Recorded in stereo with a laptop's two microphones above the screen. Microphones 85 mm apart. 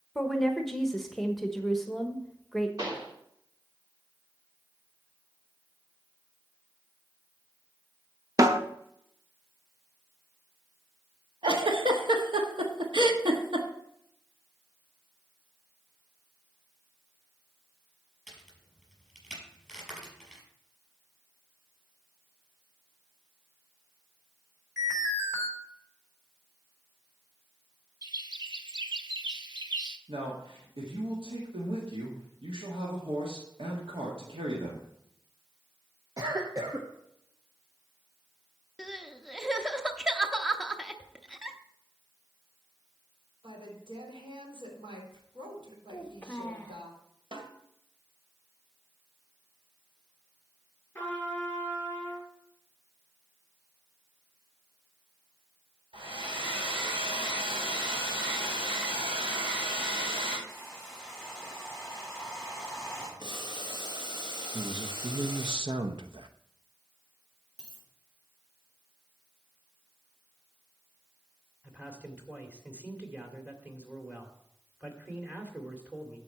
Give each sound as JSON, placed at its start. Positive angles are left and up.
{"t": 0.1, "sound": "a woman speaking", "side_deg": 5, "distance_m": 1.1}
{"t": 2.8, "sound": "a pop", "side_deg": -50, "distance_m": 3.0}
{"t": 8.4, "sound": "a snare drum", "side_deg": -35, "distance_m": 0.6}
{"t": 11.4, "sound": "a giggle", "side_deg": -65, "distance_m": 1.5}
{"t": 18.3, "sound": "a crack", "side_deg": -5, "distance_m": 5.5}
{"t": 24.8, "sound": "an alarm", "side_deg": 0, "distance_m": 4.0}
{"t": 28.0, "sound": "a bird", "side_deg": -55, "distance_m": 0.7}
{"t": 30.1, "sound": "a man speaking", "side_deg": -75, "distance_m": 1.9}
{"t": 36.2, "sound": "a cough", "side_deg": -40, "distance_m": 1.0}
{"t": 38.8, "sound": "crying", "side_deg": -10, "distance_m": 0.6}
{"t": 43.4, "sound": "a woman speaking", "side_deg": -70, "distance_m": 3.5}
{"t": 45.9, "sound": "a child speaking", "side_deg": 20, "distance_m": 0.9}
{"t": 47.3, "sound": "a snare drum", "side_deg": -75, "distance_m": 2.5}
{"t": 51.0, "sound": "a trumpet", "side_deg": 15, "distance_m": 3.5}
{"t": 55.9, "sound": "a hair dryer", "side_deg": -80, "distance_m": 4.0}
{"t": 60.5, "sound": "a hair dryer", "side_deg": 10, "distance_m": 3.5}
{"t": 63.2, "sound": "boiling", "side_deg": -55, "distance_m": 1.8}
{"t": 64.5, "sound": "a man speaking", "side_deg": -65, "distance_m": 0.7}
{"t": 67.6, "sound": "a dropped coin", "side_deg": -15, "distance_m": 4.0}
{"t": 71.6, "sound": "a man speaking", "side_deg": -15, "distance_m": 2.5}